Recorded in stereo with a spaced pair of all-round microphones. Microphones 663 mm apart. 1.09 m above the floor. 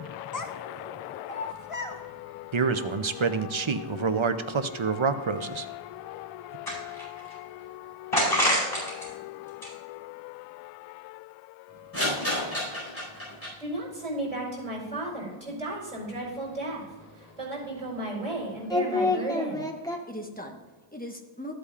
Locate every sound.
0.3 s a child speaking: 30° left (ahead or behind), 0.6 m; by 2.0 s 55° left (ahead or behind), 1.4 m
2.5 s a man speaking: 45° right (ahead or behind), 0.7 m
6.7 s crushing: 70° left (ahead or behind), 5 m
11.9 s a rattle: 20° left (ahead or behind), 5 m
13.6 s a woman speaking: 60° right (ahead or behind), 4.5 m
18.7 s singing: 5° left (ahead or behind), 0.9 m
20.1 s a woman speaking: 15° left (ahead or behind), 1.1 m